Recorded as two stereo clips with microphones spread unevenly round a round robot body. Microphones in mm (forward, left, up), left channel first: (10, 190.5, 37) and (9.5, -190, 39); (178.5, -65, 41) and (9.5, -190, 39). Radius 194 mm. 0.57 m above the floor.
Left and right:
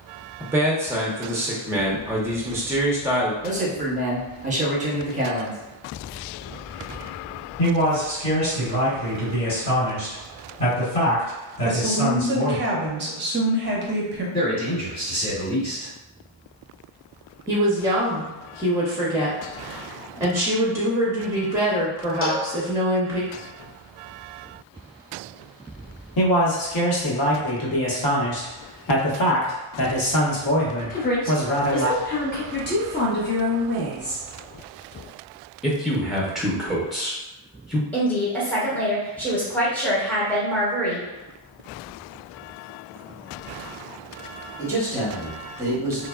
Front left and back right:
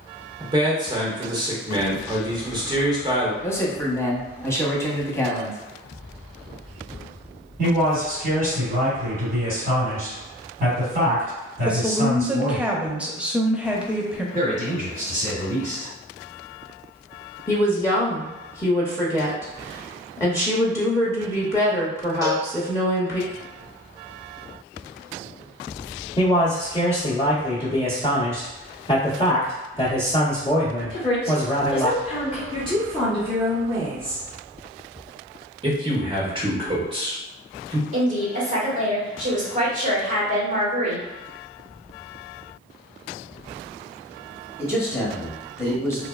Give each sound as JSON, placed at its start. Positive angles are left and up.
{"t": 0.4, "sound": "a man speaking", "azimuth_deg": -165, "distance_m": 0.6}
{"t": 3.4, "sound": "a man speaking", "azimuth_deg": -35, "distance_m": 0.9}
{"t": 7.6, "sound": "a man speaking", "azimuth_deg": 150, "distance_m": 1.7}
{"t": 11.7, "sound": "a woman speaking", "azimuth_deg": -65, "distance_m": 0.6}
{"t": 14.3, "sound": "a man speaking", "azimuth_deg": 150, "distance_m": 1.8}
{"t": 17.5, "sound": "a woman speaking", "azimuth_deg": -20, "distance_m": 0.7}
{"t": 22.2, "sound": "a cowbell", "azimuth_deg": 100, "distance_m": 0.6}
{"t": 26.2, "sound": "a man speaking", "azimuth_deg": 100, "distance_m": 1.0}
{"t": 30.9, "sound": "a woman speaking", "azimuth_deg": 55, "distance_m": 1.0}
{"t": 32.5, "sound": "a woman speaking", "azimuth_deg": 75, "distance_m": 0.6}
{"t": 35.6, "sound": "a man speaking", "azimuth_deg": 180, "distance_m": 0.8}
{"t": 37.9, "sound": "a woman speaking", "azimuth_deg": 175, "distance_m": 1.2}
{"t": 44.6, "sound": "a man speaking", "azimuth_deg": -20, "distance_m": 1.0}